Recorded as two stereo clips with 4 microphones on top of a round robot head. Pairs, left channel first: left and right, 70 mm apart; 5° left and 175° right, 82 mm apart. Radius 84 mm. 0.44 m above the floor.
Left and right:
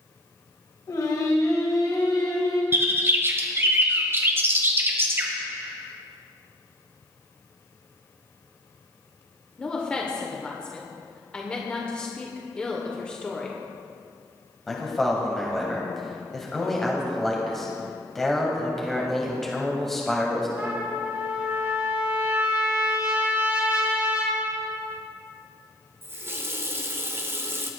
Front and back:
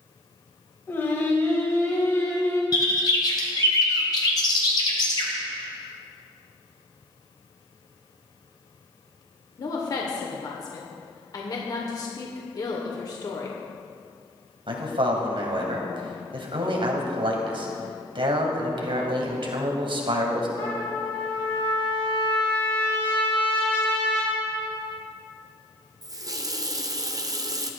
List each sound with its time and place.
0.9 s singing: 60° left, 3.5 m
2.7 s a bird: 35° right, 2.0 m
9.6 s a woman speaking: 15° left, 2 m
14.7 s a man speaking: 175° left, 2.5 m
20.6 s a trumpet: 25° right, 5.5 m
26.0 s a running tap: 140° right, 1.0 m